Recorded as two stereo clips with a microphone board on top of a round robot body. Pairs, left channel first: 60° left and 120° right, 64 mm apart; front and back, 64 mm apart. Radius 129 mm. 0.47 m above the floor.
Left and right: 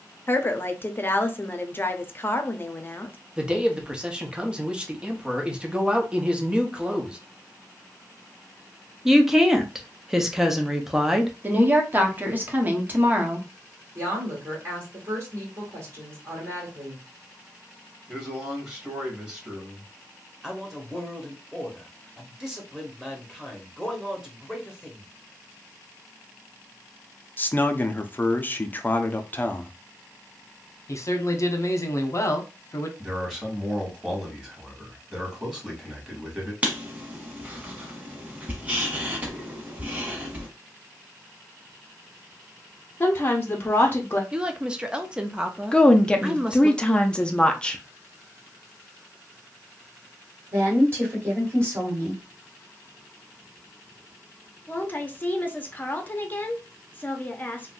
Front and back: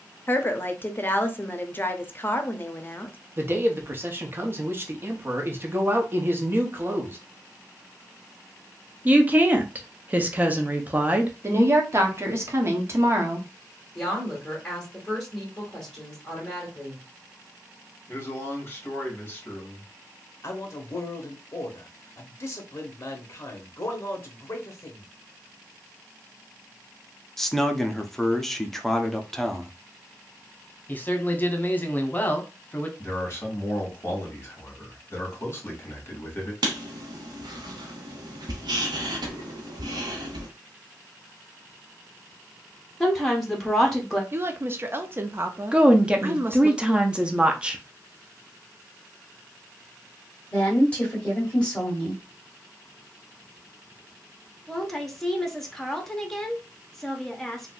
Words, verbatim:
Herbert liked it that Allison let him drive his car when they went out. The day of the procession comes in which the Emperor is to go out in his new clothes. You can't, his cousin replied. The New York doctor is coming tomorrow. The onlooker asked the first needful questions automatically. It is a long story, Miss Sterling. I want a world in order, a disciplined mankind going on to greater things. Snug in her furs, she trotted uptown. He certainly did amazingly well. For what... There are some moral qualities, however, that are closely connected with it. Sometimes the parotid gland... You like Mister Elton, Papa. Go and get me three look... times as much. Then, to forgive and console me. Won't I see Missus Carleton again? Sylvia asked,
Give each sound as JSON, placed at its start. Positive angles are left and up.
{"t": 0.3, "sound": "a woman speaking", "azimuth_deg": 30, "distance_m": 0.8}
{"t": 3.4, "sound": "a man speaking", "azimuth_deg": 175, "distance_m": 1.1}
{"t": 9.1, "sound": "a woman speaking", "azimuth_deg": 165, "distance_m": 0.9}
{"t": 11.4, "sound": "a woman speaking", "azimuth_deg": -165, "distance_m": 1.2}
{"t": 13.9, "sound": "a woman speaking", "azimuth_deg": -85, "distance_m": 2.5}
{"t": 18.1, "sound": "a man speaking", "azimuth_deg": -45, "distance_m": 1.8}
{"t": 20.4, "sound": "a man speaking", "azimuth_deg": -40, "distance_m": 1.3}
{"t": 27.4, "sound": "a man speaking", "azimuth_deg": 80, "distance_m": 0.7}
{"t": 30.9, "sound": "a man speaking", "azimuth_deg": 55, "distance_m": 1.0}
{"t": 33.0, "sound": "a man speaking", "azimuth_deg": -40, "distance_m": 1.9}
{"t": 36.6, "sound": "writing", "azimuth_deg": 170, "distance_m": 0.9}
{"t": 43.0, "sound": "a woman speaking", "azimuth_deg": 85, "distance_m": 0.9}
{"t": 44.3, "sound": "a woman speaking", "azimuth_deg": 175, "distance_m": 0.7}
{"t": 45.7, "sound": "a woman speaking", "azimuth_deg": 120, "distance_m": 0.7}
{"t": 50.5, "sound": "a woman speaking", "azimuth_deg": -70, "distance_m": 2.0}
{"t": 54.7, "sound": "a woman speaking", "azimuth_deg": 80, "distance_m": 1.0}